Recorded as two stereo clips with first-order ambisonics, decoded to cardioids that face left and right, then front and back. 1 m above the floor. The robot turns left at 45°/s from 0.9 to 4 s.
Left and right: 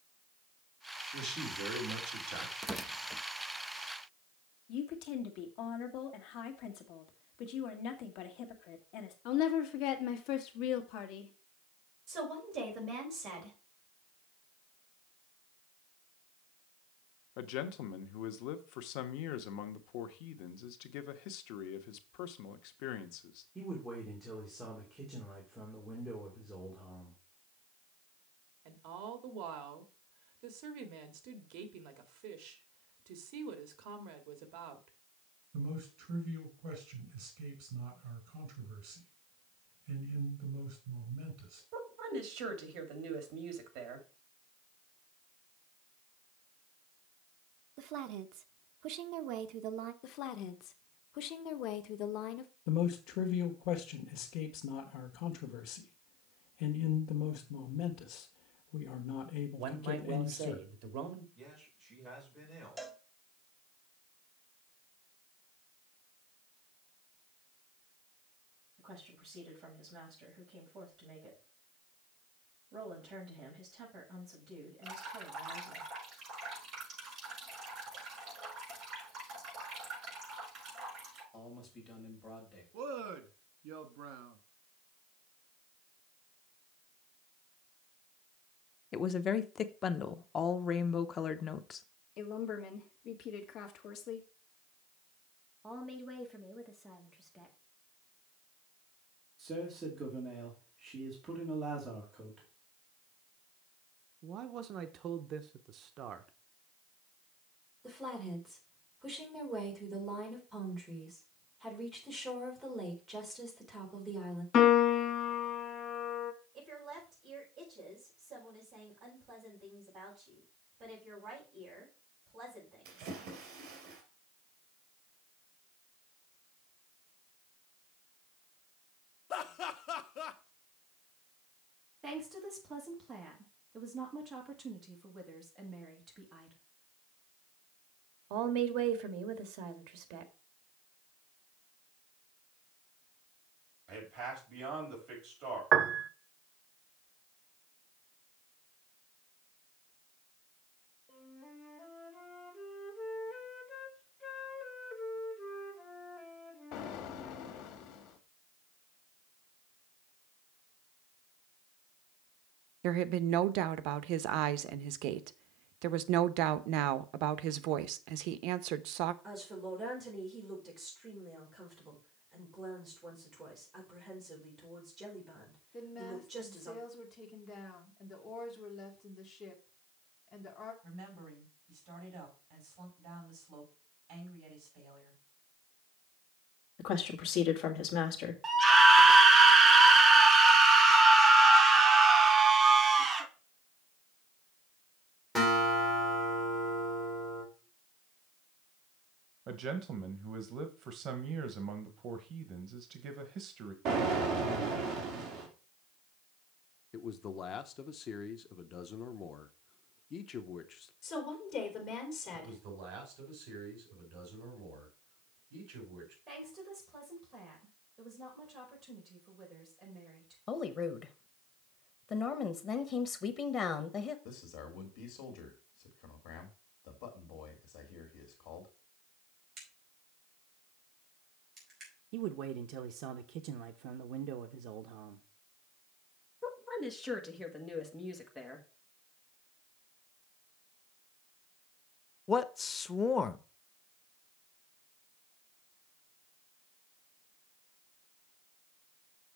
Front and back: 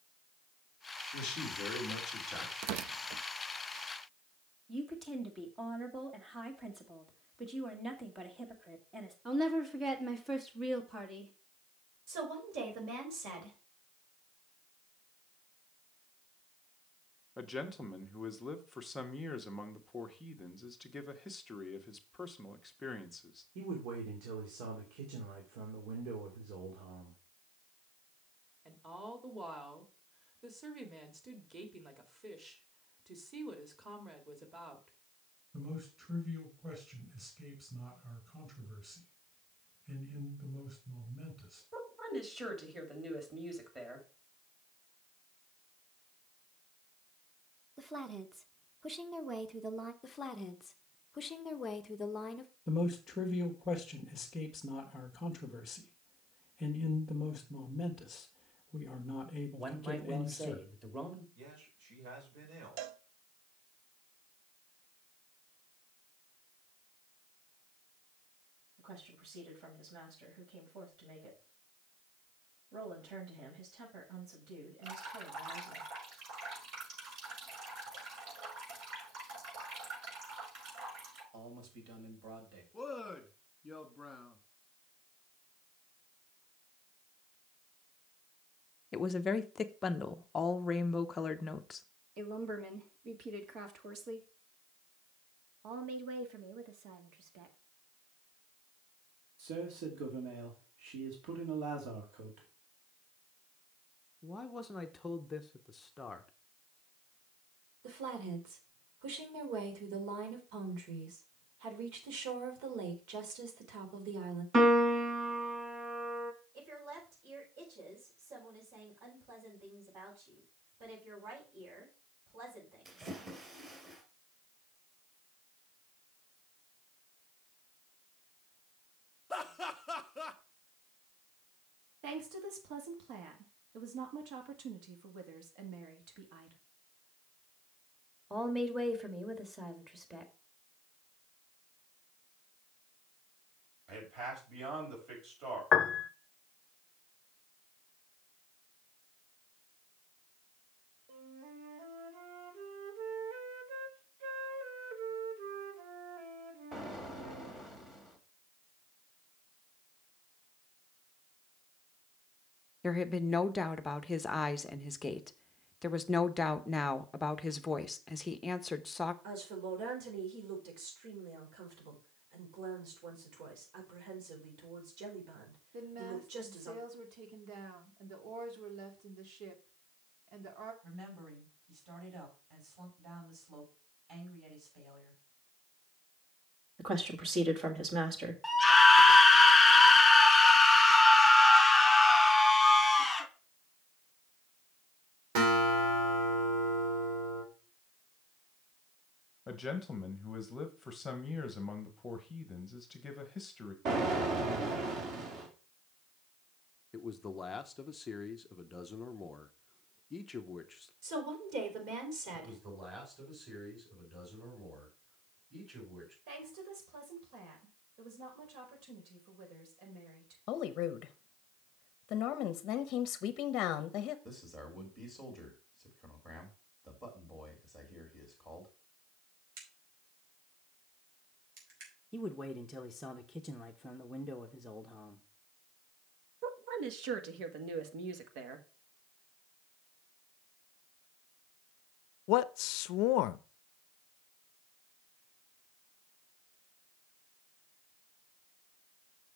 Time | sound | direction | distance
1.1 | a man speaking | 20° right | 3 m
2.6 | tearing paper | 165° right | 0.6 m
4.7 | a woman speaking | 105° left | 1.7 m
9.2 | a woman speaking | 105° left | 1.6 m
12.1 | a woman speaking | 145° right | 3.5 m
17.4 | a man speaking | 80° left | 1.0 m
23.6 | a man speaking | 175° right | 2.5 m
28.6 | a woman speaking | 105° right | 1.8 m
35.5 | a man speaking | 105° right | 5 m
41.7 | a woman speaking | 105° right | 2.5 m
47.8 | a woman speaking | 105° right | 0.9 m
50.0 | a woman speaking | 70° left | 0.9 m
52.7 | a man speaking | 75° left | 1.3 m
59.6 | a man speaking | 105° right | 1.9 m
61.4 | a man speaking | 175° right | 5 m
62.8 | a cowbell | straight behind | 0.6 m
68.8 | a woman speaking | 145° right | 5.5 m
74.8 | dripping | 150° right | 6.5 m
81.3 | a man speaking | 165° left | 4.5 m
82.7 | a man speaking | 80° right | 1.5 m
88.9 | a woman speaking | 55° left | 0.6 m
92.2 | a woman speaking | 130° left | 1.8 m
95.6 | a woman speaking | straight behind | 1.8 m
99.4 | a man speaking | 160° right | 2.5 m
104.2 | a man speaking | 70° right | 0.6 m
107.8 | a woman speaking | 175° right | 3 m
114.5 | a piano | 120° left | 1.2 m
116.5 | a woman speaking | 150° right | 6.5 m
122.8 | a splash | 110° right | 3.5 m
129.3 | laughter | 85° left | 0.9 m
132.0 | a woman speaking | 160° right | 2.0 m
138.3 | a woman speaking | 100° right | 1.5 m
143.9 | a man speaking | 140° right | 5.5 m
145.7 | a piano | 45° right | 0.5 m
151.1 | a flute | 170° left | 1.2 m
156.7 | an explosion | 105° left | 1.6 m
162.8 | a woman speaking | 80° right | 0.7 m
169.2 | a woman speaking | 165° right | 4.5 m
175.7 | a woman speaking | 155° left | 2 m
180.8 | a woman speaking | 130° right | 5.5 m
186.8 | a woman speaking | 120° left | 1.7 m
188.4 | a scream | 65° right | 0.7 m
195.3 | a guitar | straight behind | 4.5 m
199.5 | a man speaking | 65° right | 1.0 m
203.8 | an explosion | 135° right | 2.5 m
206.9 | a man speaking | 65° left | 0.7 m
211.0 | a woman speaking | 145° left | 3.5 m
212.3 | a man speaking | 110° right | 4.5 m
216.3 | a woman speaking | 160° right | 5 m
220.5 | a woman speaking | 35° left | 0.8 m
224.2 | a man speaking | 95° left | 1.9 m
229.6 | a crack | 160° right | 5 m
232.1 | a man speaking | 85° right | 0.7 m
236.4 | a woman speaking | 170° left | 1.5 m
242.3 | a man speaking | 20° left | 0.5 m